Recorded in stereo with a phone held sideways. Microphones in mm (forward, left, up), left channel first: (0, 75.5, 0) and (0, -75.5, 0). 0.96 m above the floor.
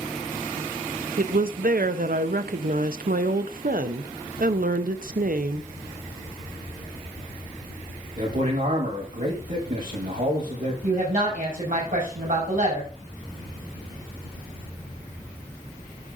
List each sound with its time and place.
1.2 s a woman speaking: 70° right (ahead or behind), 0.6 m
8.2 s a man speaking: 75° right (ahead or behind), 6 m
10.8 s a woman speaking: 65° right (ahead or behind), 5 m